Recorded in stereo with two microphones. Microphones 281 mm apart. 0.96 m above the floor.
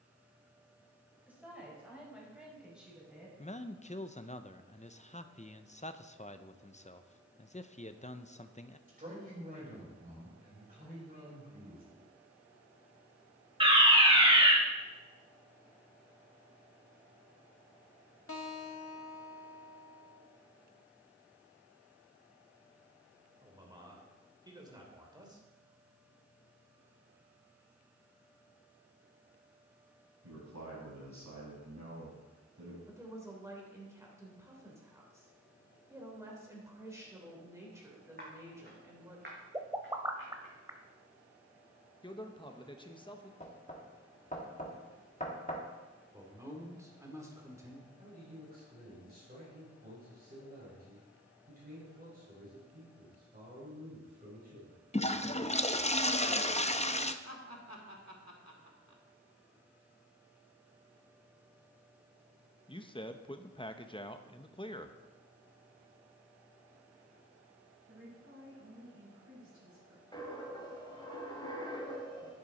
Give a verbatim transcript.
Besides, I and my friend can shoot a bit. Man kills another and is happy and satisfied with himself, as if he had done something. Striking right on the pond and coming round beautiful. Oh, Mama, he does not want us. He replied with a silent no. But there was a light in Captain Puffin's house. He had a less impressionable nature than the Major, and what... Fyodor Pavlovich himself... For a moment, I must continue. How do you explain the striking points of similarity between the flood stories of peoples far removed from each other? You said put the package out in the clear. The reply only increased his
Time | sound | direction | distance
1.3 | a woman speaking | 5° right (ahead or behind) | 4 m
3.4 | a man speaking | 25° left (ahead or behind) | 0.6 m
8.9 | a man speaking | 30° right (ahead or behind) | 6 m
13.6 | a fire alarm | 20° right (ahead or behind) | 1.7 m
18.3 | a guitar | 50° left (ahead or behind) | 1.2 m
23.4 | a man speaking | 15° right (ahead or behind) | 3 m
30.2 | a man speaking | 80° right | 6 m
32.9 | a woman speaking | 10° right (ahead or behind) | 3.5 m
38.2 | footsteps | 30° right (ahead or behind) | 4.5 m
39.5 | a pop | 10° right (ahead or behind) | 1.1 m
42.0 | a man speaking | 15° left (ahead or behind) | 1.2 m
43.4 | knocking | 25° left (ahead or behind) | 1.7 m
46.1 | a man speaking | 10° right (ahead or behind) | 2.5 m
48.0 | a man speaking | 30° right (ahead or behind) | 5 m
54.9 | a toilet flushing | 25° left (ahead or behind) | 0.5 m
57.2 | laughter | 80° left | 2.5 m
62.7 | a man speaking | 20° left (ahead or behind) | 0.7 m
67.9 | a woman speaking | 55° right (ahead or behind) | 7 m
70.1 | a dropped coin | 15° left (ahead or behind) | 2.5 m